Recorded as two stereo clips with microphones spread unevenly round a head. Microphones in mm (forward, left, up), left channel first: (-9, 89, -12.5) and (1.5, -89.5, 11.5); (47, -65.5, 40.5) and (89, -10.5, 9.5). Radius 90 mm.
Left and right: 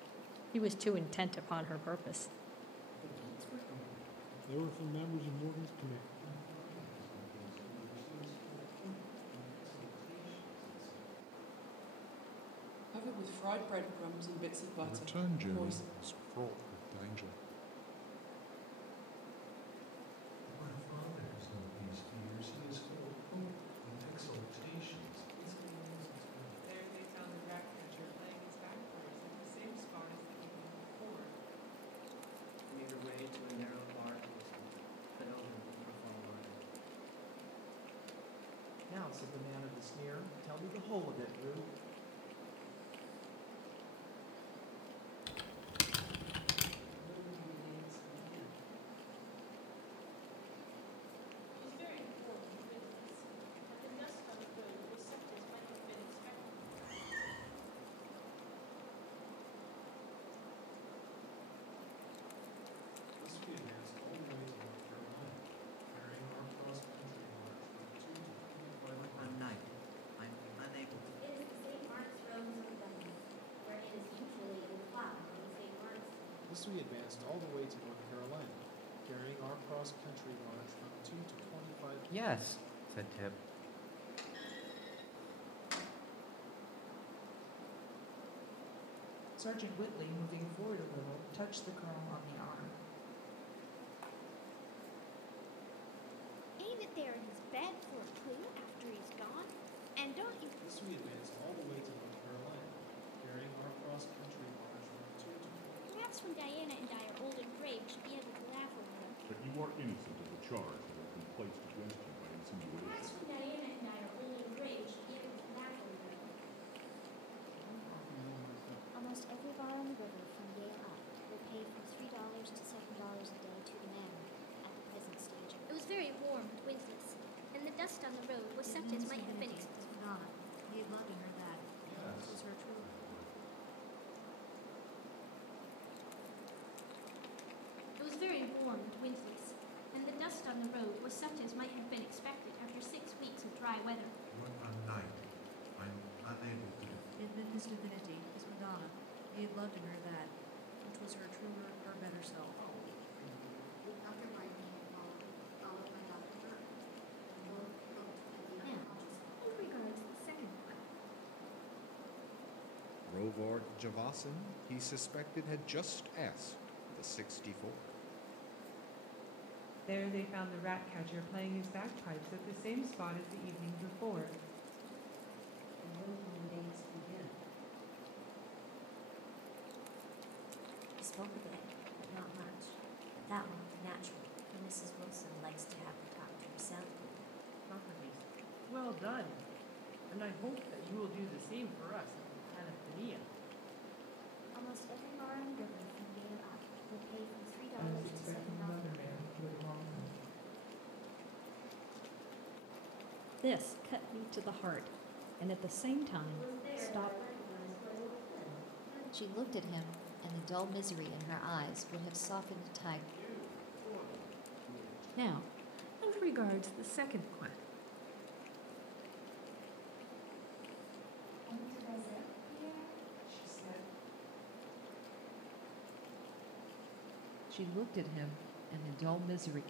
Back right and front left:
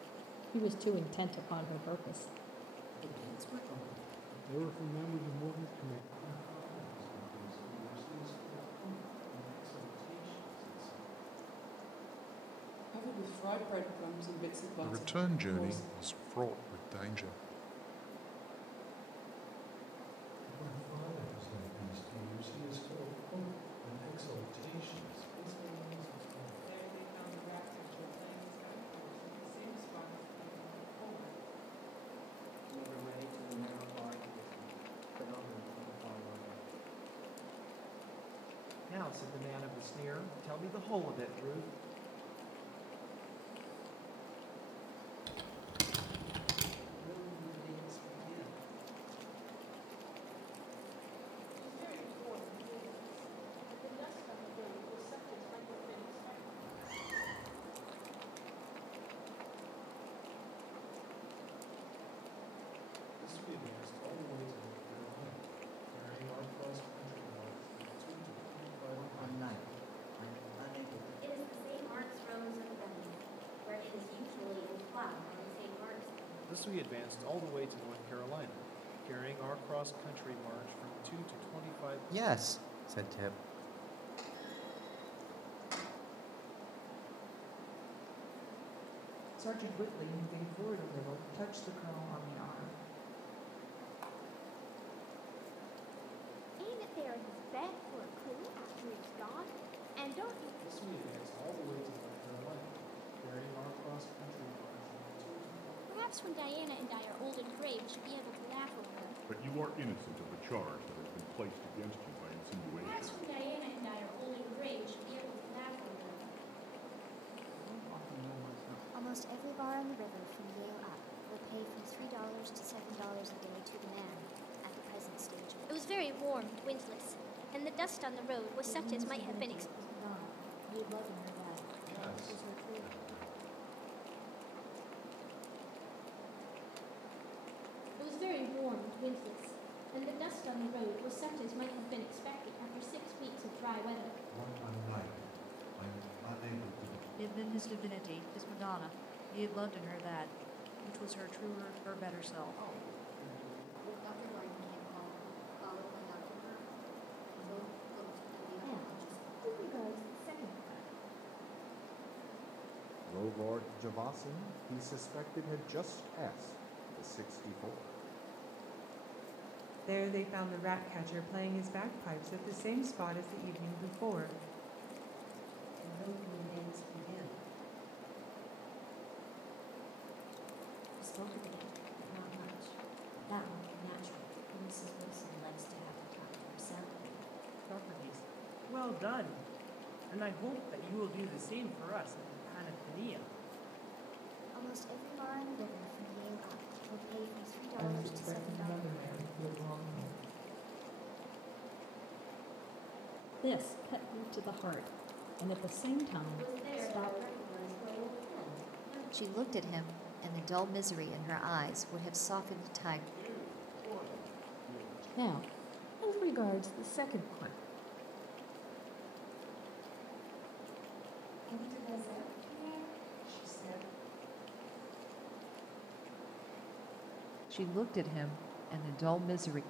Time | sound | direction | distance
0.5 | a woman speaking | straight behind | 0.6 m
2.9 | a man speaking | 10° left | 2.5 m
4.5 | a man speaking | 150° left | 0.6 m
6.1 | a man speaking | 45° left | 3.5 m
12.9 | a woman speaking | 150° right | 2 m
14.8 | a man speaking | 30° right | 0.6 m
20.5 | a man speaking | 90° left | 4.5 m
25.4 | a man speaking | 90° left | 3.5 m
26.7 | a woman speaking | 150° right | 2.5 m
32.7 | a man speaking | 130° left | 2 m
38.9 | a man speaking | 20° right | 1.4 m
45.3 | typing on a keyboard | 80° left | 1.0 m
46.9 | a woman speaking | 35° left | 6.5 m
51.5 | a woman speaking | 150° left | 6 m
56.6 | a cat meowing | 30° left | 8 m
63.2 | a man speaking | 75° left | 4 m
68.9 | a man speaking | 120° left | 1.8 m
71.2 | a woman speaking | 15° left | 6.5 m
76.5 | a man speaking | 20° right | 1.2 m
82.1 | a man speaking | 10° left | 0.7 m
84.2 | a clunk | 120° left | 3 m
89.4 | a woman speaking | 160° left | 2 m
94.0 | a camera shutter | 15° left | 4.5 m
96.6 | a woman speaking | 150° left | 0.8 m
100.6 | a man speaking | 150° left | 3 m
105.9 | a woman speaking | 30° left | 0.9 m
109.3 | a man speaking | 20° right | 1.0 m
112.8 | a woman speaking | 15° left | 7.5 m
117.6 | a man speaking | 50° left | 1.2 m
118.9 | a woman speaking | 30° left | 0.8 m
125.7 | a woman speaking | 55° right | 0.9 m
128.7 | a woman speaking | 105° left | 1.4 m
131.8 | a man speaking | 25° left | 7 m
138.0 | a woman speaking | 95° left | 1.2 m
144.3 | a man speaking | 110° left | 3.5 m
147.2 | a woman speaking | 50° right | 1.1 m
152.6 | a man speaking | 55° left | 2.5 m
154.0 | a woman speaking | 60° left | 5.5 m
158.6 | a woman speaking | 125° left | 2.5 m
163.1 | a man speaking | 140° left | 0.6 m
169.9 | a woman speaking | 10° left | 0.9 m
175.8 | a woman speaking | 5° left | 7.5 m
181.0 | a woman speaking | 160° right | 1.8 m
187.7 | a man speaking | 5° right | 1.8 m
194.5 | a woman speaking | 15° left | 1.9 m
197.7 | a woman speaking | 40° left | 1.5 m
203.4 | a woman speaking | 145° right | 0.6 m
206.2 | a woman speaking | 40° left | 6 m
209.1 | a woman speaking | 25° left | 0.9 m
213.1 | a man speaking | 55° left | 3 m
215.2 | a woman speaking | 110° right | 0.9 m
221.5 | a woman speaking | 15° left | 9 m
227.5 | a woman speaking | 50° right | 0.5 m